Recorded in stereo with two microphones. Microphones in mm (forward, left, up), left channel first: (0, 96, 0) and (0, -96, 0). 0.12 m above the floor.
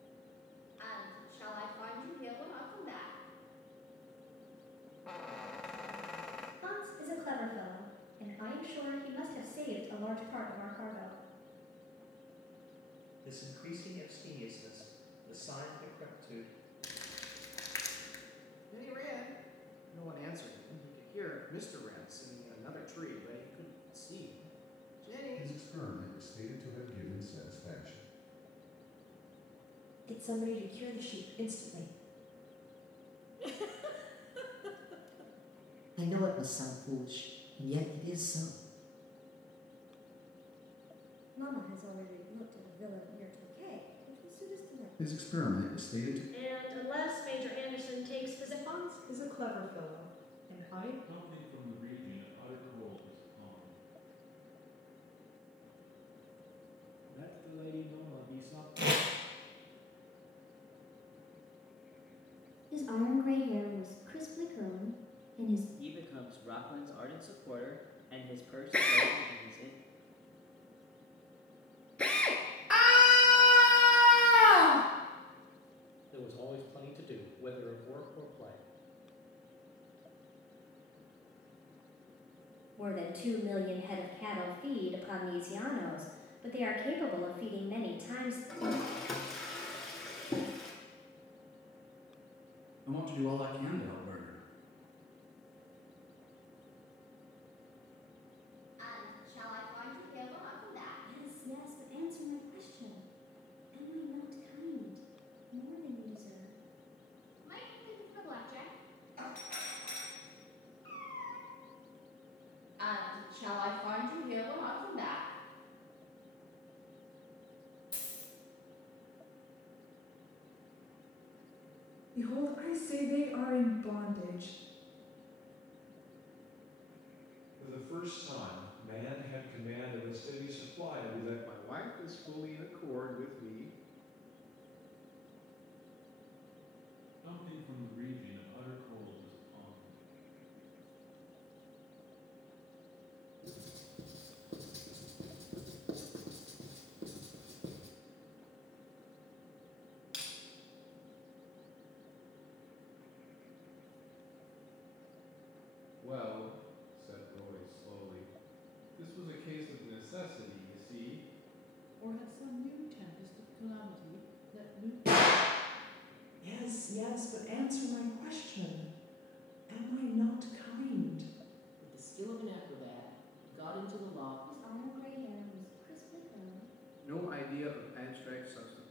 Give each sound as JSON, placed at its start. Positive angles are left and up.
{"t": 0.8, "sound": "a woman speaking", "side_deg": 15, "distance_m": 1.5}
{"t": 5.1, "sound": "a squeak", "side_deg": 0, "distance_m": 0.7}
{"t": 6.6, "sound": "a woman speaking", "side_deg": -45, "distance_m": 2.0}
{"t": 13.2, "sound": "a man speaking", "side_deg": -45, "distance_m": 2.5}
{"t": 16.8, "sound": "crumpling", "side_deg": 20, "distance_m": 0.7}
{"t": 18.7, "sound": "a man speaking", "side_deg": 20, "distance_m": 1.1}
{"t": 25.4, "sound": "a man speaking", "side_deg": 5, "distance_m": 2.5}
{"t": 30.1, "sound": "a woman speaking", "side_deg": -40, "distance_m": 2.0}
{"t": 33.4, "sound": "a giggle", "side_deg": 0, "distance_m": 1.0}
{"t": 36.0, "sound": "a man speaking", "side_deg": -25, "distance_m": 1.1}
{"t": 41.4, "sound": "a woman speaking", "side_deg": -45, "distance_m": 1.5}
{"t": 45.0, "sound": "a man speaking", "side_deg": 25, "distance_m": 1.2}
{"t": 46.3, "sound": "a woman speaking", "side_deg": 5, "distance_m": 1.7}
{"t": 48.6, "sound": "a woman speaking", "side_deg": -30, "distance_m": 1.5}
{"t": 51.1, "sound": "a man speaking", "side_deg": -60, "distance_m": 3.0}
{"t": 57.1, "sound": "a man speaking", "side_deg": -10, "distance_m": 1.7}
{"t": 58.8, "sound": "tape being pulled", "side_deg": -65, "distance_m": 1.4}
{"t": 62.7, "sound": "a woman speaking", "side_deg": -5, "distance_m": 1.3}
{"t": 65.8, "sound": "a man speaking", "side_deg": -5, "distance_m": 1.1}
{"t": 68.7, "sound": "a drill", "side_deg": 5, "distance_m": 0.7}
{"t": 72.7, "sound": "a scream", "side_deg": -5, "distance_m": 2.0}
{"t": 76.1, "sound": "a man speaking", "side_deg": 15, "distance_m": 1.1}
{"t": 82.8, "sound": "a woman speaking", "side_deg": -10, "distance_m": 2.0}
{"t": 88.5, "sound": "a toilet flushing", "side_deg": 0, "distance_m": 1.2}
{"t": 92.9, "sound": "a man speaking", "side_deg": -25, "distance_m": 2.0}
{"t": 98.8, "sound": "a woman speaking", "side_deg": -40, "distance_m": 2.0}
{"t": 101.0, "sound": "a woman speaking", "side_deg": -55, "distance_m": 2.5}
{"t": 107.4, "sound": "a woman speaking", "side_deg": -15, "distance_m": 1.9}
{"t": 109.2, "sound": "a doorbell", "side_deg": -50, "distance_m": 3.0}
{"t": 110.8, "sound": "a cat meowing", "side_deg": -80, "distance_m": 2.0}
{"t": 112.8, "sound": "a woman speaking", "side_deg": -55, "distance_m": 3.0}
{"t": 117.9, "sound": "a dropped coin", "side_deg": -55, "distance_m": 1.9}
{"t": 122.2, "sound": "a woman speaking", "side_deg": 15, "distance_m": 1.7}
{"t": 127.6, "sound": "a man speaking", "side_deg": -60, "distance_m": 3.0}
{"t": 131.4, "sound": "a man speaking", "side_deg": 5, "distance_m": 1.1}
{"t": 137.2, "sound": "a man speaking", "side_deg": -60, "distance_m": 2.5}
{"t": 143.4, "sound": "writing", "side_deg": -80, "distance_m": 0.8}
{"t": 150.1, "sound": "crushing", "side_deg": -5, "distance_m": 1.6}
{"t": 156.0, "sound": "a man speaking", "side_deg": -25, "distance_m": 1.4}
{"t": 162.0, "sound": "a woman speaking", "side_deg": -50, "distance_m": 1.7}
{"t": 165.1, "sound": "a gunshot", "side_deg": -55, "distance_m": 3.0}
{"t": 166.4, "sound": "a woman speaking", "side_deg": -40, "distance_m": 2.0}
{"t": 171.8, "sound": "a woman speaking", "side_deg": -35, "distance_m": 1.6}
{"t": 174.5, "sound": "a woman speaking", "side_deg": -5, "distance_m": 1.6}
{"t": 177.0, "sound": "a man speaking", "side_deg": 10, "distance_m": 1.2}